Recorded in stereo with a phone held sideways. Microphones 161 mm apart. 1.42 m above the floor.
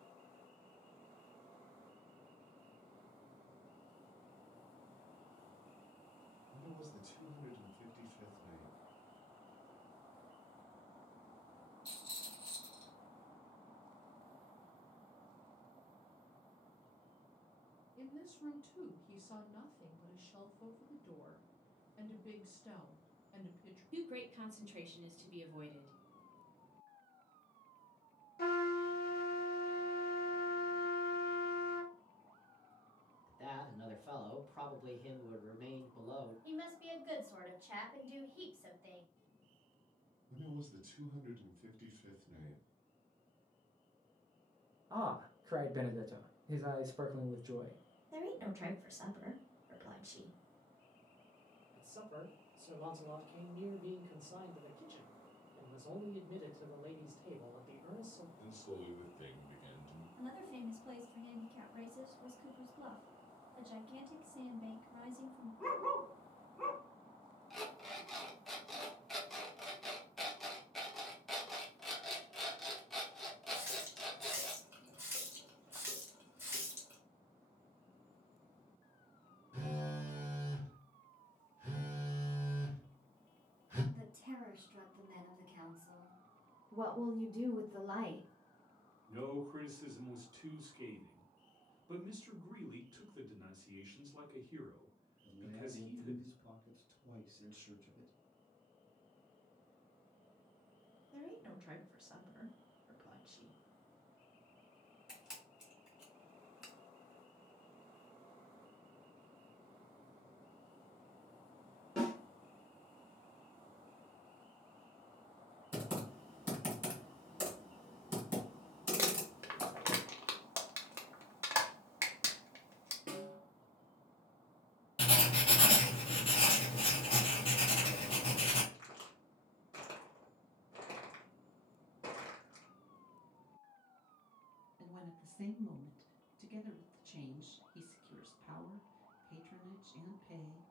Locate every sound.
6.5 s a man speaking: 50° right (ahead or behind), 1.3 m
11.8 s a rattle: 35° right (ahead or behind), 1.5 m
18.0 s a woman speaking: 10° left (ahead or behind), 0.5 m
23.9 s a woman speaking: 50° right (ahead or behind), 0.8 m
28.4 s a trumpet: 80° left, 0.7 m
33.3 s a man speaking: 5° right (ahead or behind), 1.5 m
36.4 s a woman speaking: 15° right (ahead or behind), 1.3 m
40.3 s a man speaking: 65° right (ahead or behind), 0.7 m
44.9 s a man speaking: 25° right (ahead or behind), 0.7 m
48.1 s a woman speaking: 15° right (ahead or behind), 1.2 m
51.7 s a man speaking: 55° right (ahead or behind), 1.1 m
58.4 s a man speaking: 45° left (ahead or behind), 0.9 m
60.2 s a woman speaking: 35° right (ahead or behind), 0.9 m
65.6 s a dog barking: 5° left (ahead or behind), 1.7 m
67.5 s an alarm clock: centre (ahead or behind), 0.7 m
73.5 s a running tap: 15° right (ahead or behind), 0.7 m
79.5 s a phone buzzing: 15° right (ahead or behind), 1.2 m
83.9 s a woman speaking: 65° right (ahead or behind), 1.5 m
86.7 s a woman speaking: 25° right (ahead or behind), 0.8 m
89.1 s a man speaking: 25° right (ahead or behind), 1.1 m
95.2 s a man speaking: 65° right (ahead or behind), 1.4 m
101.1 s a woman speaking: 5° right (ahead or behind), 0.8 m
105.1 s a camera shutter: 5° right (ahead or behind), 1.3 m
112.0 s a snare drum: 5° left (ahead or behind), 1.2 m
115.7 s typing on a keyboard: 15° right (ahead or behind), 1.4 m
119.0 s crumpling: 15° right (ahead or behind), 0.5 m
123.1 s a snare drum: 55° right (ahead or behind), 0.5 m
125.0 s writing: 35° left (ahead or behind), 0.5 m
128.7 s a crack: 25° right (ahead or behind), 1.2 m
134.8 s a woman speaking: 70° right (ahead or behind), 0.9 m